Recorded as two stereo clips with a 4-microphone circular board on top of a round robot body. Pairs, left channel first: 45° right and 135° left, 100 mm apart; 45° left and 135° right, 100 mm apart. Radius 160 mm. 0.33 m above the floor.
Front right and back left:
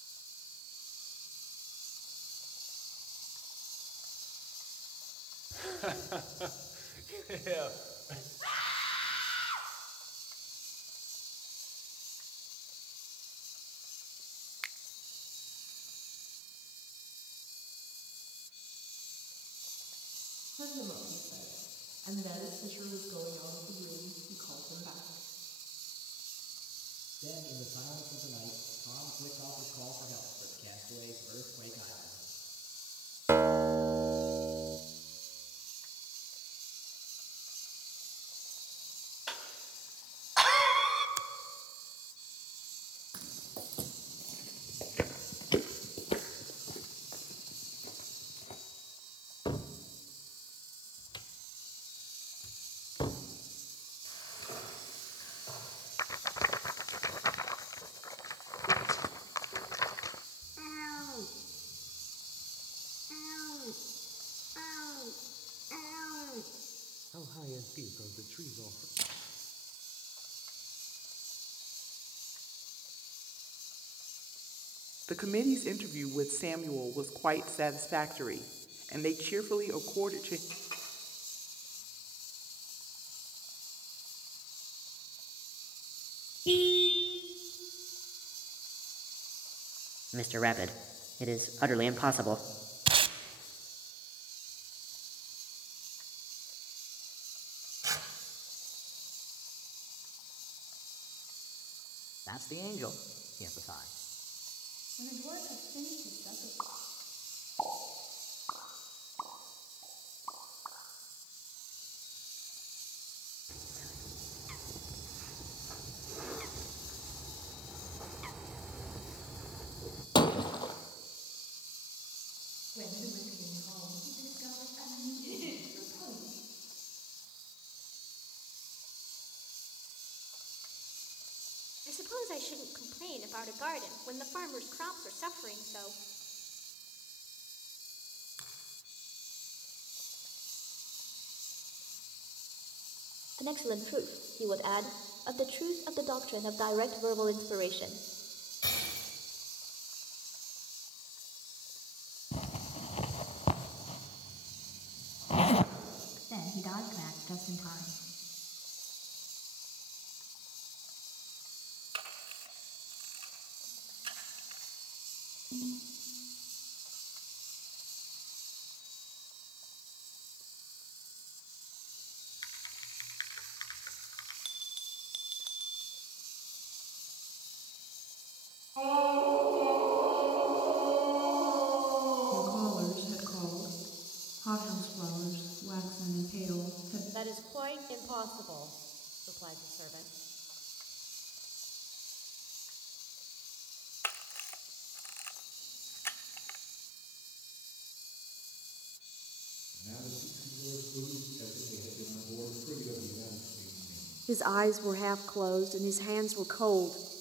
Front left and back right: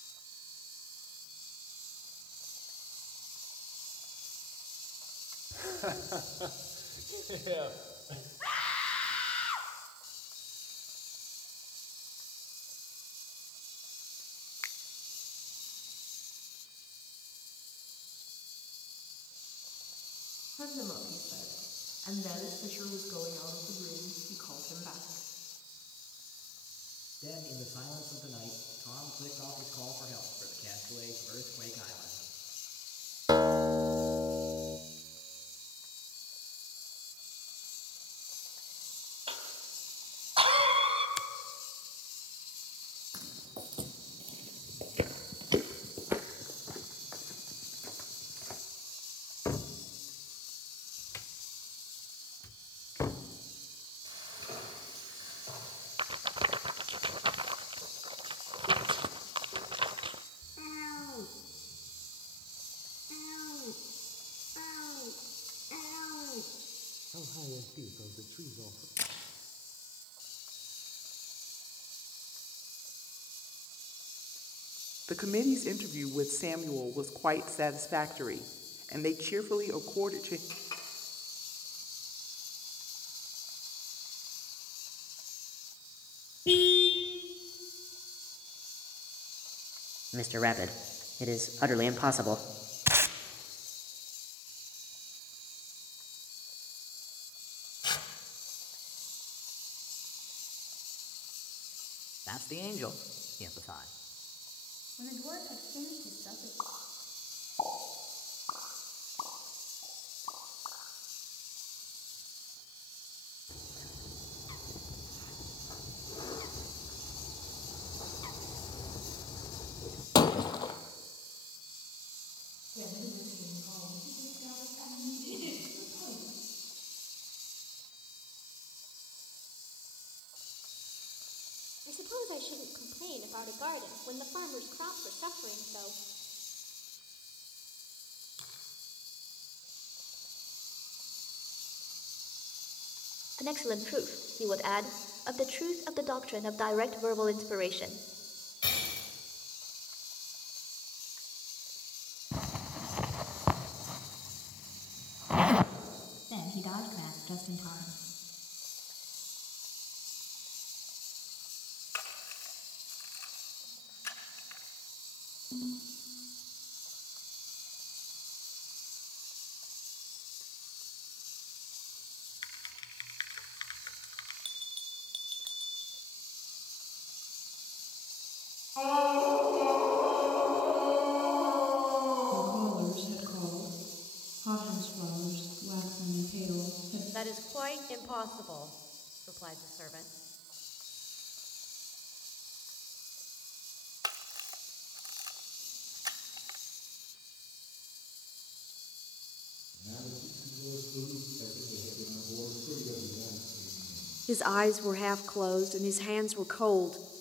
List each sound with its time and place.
5.5 s laughter: 135° right, 1.2 m; by 8.2 s 155° right, 2.5 m
8.4 s a scream: 30° right, 4.5 m
14.6 s a finger snap: 35° left, 0.6 m
20.6 s a woman speaking: 135° left, 4 m
27.2 s a man speaking: 130° left, 5 m
33.3 s a guitar: 170° right, 1.8 m
39.3 s a cough: 135° right, 3.5 m
41.2 s a finger snap: 125° left, 0.8 m
43.1 s footsteps: 175° left, 1.1 m; by 48.6 s 45° right, 1.9 m
49.5 s a cupboard door: 15° right, 1.0 m
54.0 s frying: 90° right, 8 m
56.0 s a rattle: 100° right, 0.5 m
60.4 s a cat meowing: 35° left, 1.8 m
67.1 s a man speaking: 145° right, 1.5 m
69.0 s a camera shutter: 115° left, 5 m
75.1 s a woman speaking: 175° right, 1.3 m
80.5 s a clink: 5° right, 3.5 m
86.5 s a car horn: 20° right, 5.5 m
90.1 s a man speaking: 170° right, 1.0 m
92.9 s tape being pulled: 160° left, 1.0 m
97.8 s tearing paper: 85° left, 1.9 m
102.3 s a man speaking: 15° right, 1.2 m
105.0 s a woman speaking: 165° left, 3 m
106.6 s a pop: 25° left, 5 m
113.5 s a bird: 50° left, 1.9 m
120.2 s breaking glass: 5° right, 0.8 m
122.8 s a woman speaking: 125° right, 10 m
125.2 s a giggle: 160° right, 7 m
131.9 s a woman speaking: 140° right, 2.0 m
138.4 s a finger snap: 155° right, 6.5 m
143.4 s a woman speaking: 145° left, 1.5 m
148.6 s breaking glass: straight ahead, 8 m
152.3 s a zipper: 55° right, 0.5 m
156.3 s a woman speaking: 10° left, 4.5 m
161.9 s a camera shutter: 110° left, 4.5 m
165.5 s a ringtone: 145° left, 5.5 m
172.4 s typing on a keyboard: straight ahead, 2.5 m
174.4 s a bell: 145° right, 1.9 m
178.8 s a scream: 135° left, 4 m
182.3 s a woman speaking: 115° right, 5 m
187.1 s a woman speaking: 125° left, 2.5 m
194.0 s a camera shutter: 105° right, 1.1 m
199.7 s a man speaking: 100° right, 8 m
204.3 s a woman speaking: 140° left, 0.9 m